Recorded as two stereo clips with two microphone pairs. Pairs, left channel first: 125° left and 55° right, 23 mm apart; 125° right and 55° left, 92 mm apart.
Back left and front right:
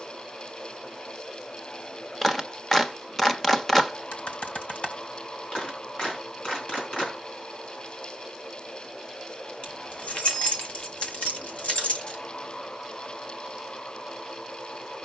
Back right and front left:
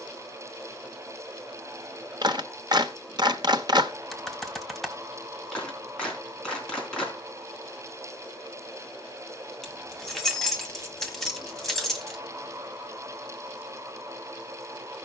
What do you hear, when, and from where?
2.2 s a clap: 55° left, 1.0 m
4.1 s typing on a keyboard: 145° left, 1.4 m
5.5 s a clap: 155° left, 3.5 m
9.6 s keys jangling: 145° left, 1.9 m